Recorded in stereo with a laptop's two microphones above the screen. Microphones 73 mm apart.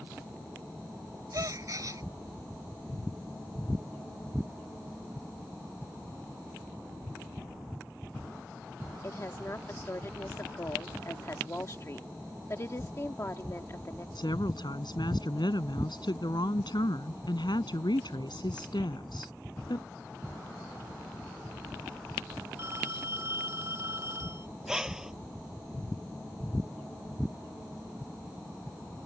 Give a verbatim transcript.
It has not the sordidness of gold, as has Wall Street, but it is the embodiment of the next. Several times Master Meadowmouse took the wrong turn and had to retrace his steps. But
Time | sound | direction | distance
1.3 | a gasp | 50° right (ahead or behind) | ?
9.0 | a woman speaking | 40° left (ahead or behind) | ?
14.2 | a woman speaking | 85° left | ?
22.6 | a phone ringing | 35° right (ahead or behind) | ?
24.7 | breathing | 5° right (ahead or behind) | ?